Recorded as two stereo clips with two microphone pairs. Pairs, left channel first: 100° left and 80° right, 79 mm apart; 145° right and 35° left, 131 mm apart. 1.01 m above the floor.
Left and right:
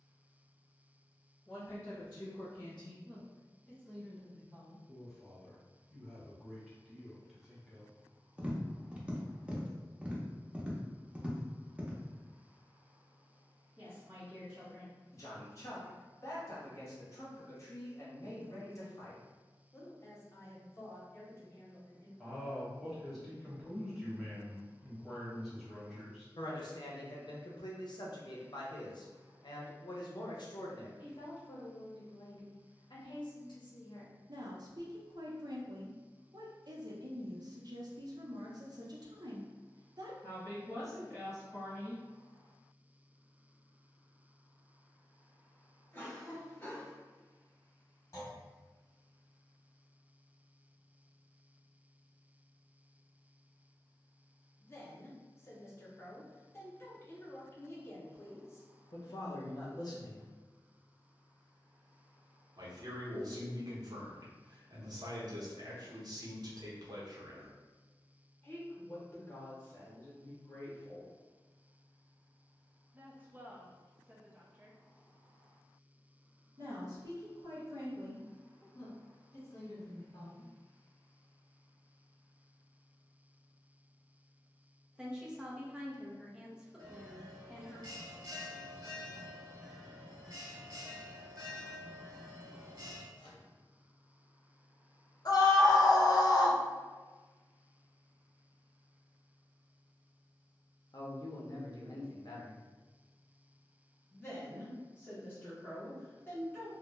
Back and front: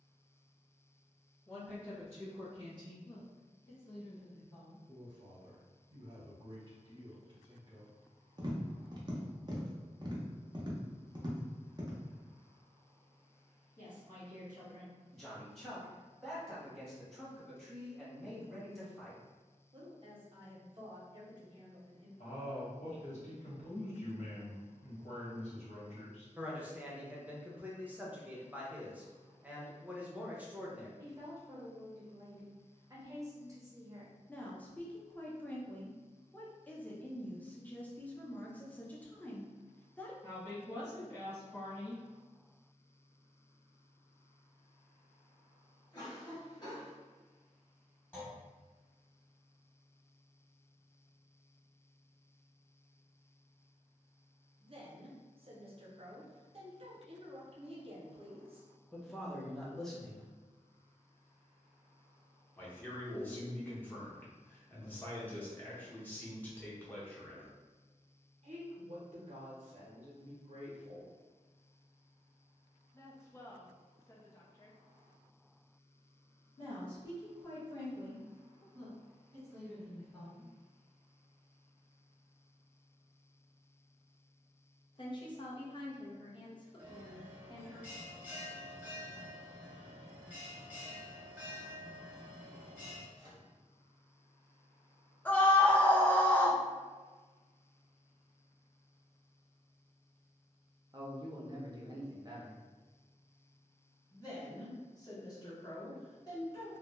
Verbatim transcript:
One picked up a two-quart canteen. Look, it's later than we thought. Poor father. You have a great deal to think of. Yes, my dear children. Johnny Chuck backed up against the trunk of a tree and made ready to fight. Little as I had thought ever to handle an infant. Ah, what has decomposed you, ma'am? Inquired Missus Rogers. Her understanding had been completely subjugated by his, and what is more extraordinary... He felt for the wounded lady, and hastened to see her. Now, speaking quite frankly, what is it in you suggests these remarks at such a time? That... How big was it? Asked Barney. Then, said Mister Crow, then don't interrupt me again, please. But, Father, you're not listening. My theory will soon be confirmed, and the scientist actually seemed to take pleasure in her. Take what the god sends and be grateful. Maxwell, said the doctor. Now, speaking quite frankly... Look, it's later than we thought. Then she saw behind him her aunt's footman and her... Oh! Oh, you will never do anything better. Then, said Mister Crow, then don't...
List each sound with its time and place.
1.5 s a woman speaking: 160° left, 0.9 m; by 3.0 s 75° left, 0.7 m
3.0 s a woman speaking: straight behind, 1.1 m
4.9 s a man speaking: 5° left, 1.0 m
8.4 s tapping: 5° right, 0.5 m
13.8 s a woman speaking: 145° right, 1.3 m
15.1 s a man speaking: 125° left, 1.1 m
19.7 s a woman speaking: 65° left, 0.9 m
22.2 s a man speaking: 170° right, 1.2 m
26.4 s a man speaking: 110° left, 0.6 m
31.0 s a woman speaking: 100° left, 0.6 m
34.3 s a woman speaking: 70° right, 0.6 m
40.2 s a woman speaking: 140° left, 1.4 m
45.9 s a cough: 160° left, 1.2 m
48.1 s a clunk: 140° left, 1.2 m
54.6 s a woman speaking: 55° left, 0.7 m
58.9 s a man speaking: 125° left, 0.8 m
62.6 s a man speaking: 70° right, 0.8 m
68.4 s a woman speaking: 35° left, 0.7 m
72.9 s a woman speaking: 110° right, 0.5 m
76.6 s a woman speaking: 100° right, 1.1 m
78.7 s a woman speaking: 135° left, 1.1 m
85.0 s a woman speaking: 150° right, 0.6 m
86.8 s a bell: 45° right, 0.8 m
93.2 s a microwave: 95° left, 0.6 m
95.2 s a scream: 135° left, 0.6 m
100.9 s a man speaking: 85° left, 0.6 m
104.1 s a woman speaking: 155° left, 1.3 m